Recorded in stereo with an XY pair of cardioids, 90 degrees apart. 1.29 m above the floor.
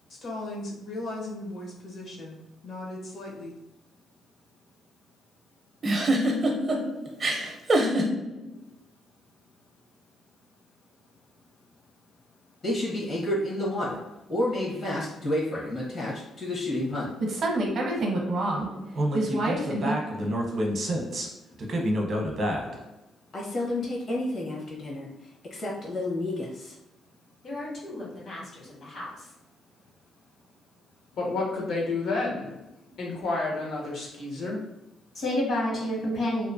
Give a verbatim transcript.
Stallings, realizing the boy's position, nodded slightly. They should be anchored in the water, or made fast to a frame attached to the shooting punt. But suddenly everything went wrong. Only His wife at the back of the North Wind since. There could be no doubt of that. I seldom take anything after dinner, except a little negus. There are two of the masters in the house. But what could they do then? Inquired another skeezer. Say goodbye to your companion.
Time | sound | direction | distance
0.1 | a woman speaking | 55° left | 1.0 m
5.8 | a giggle | 45° right | 0.6 m
12.6 | a man speaking | 50° left | 1.2 m
17.2 | a woman speaking | 65° right | 0.8 m
18.9 | a man speaking | 55° right | 0.7 m
23.3 | a woman speaking | 55° left | 1.2 m
27.4 | a woman speaking | 60° left | 1.6 m
31.2 | a woman speaking | 70° left | 1.2 m
35.1 | a woman speaking | 55° left | 1.5 m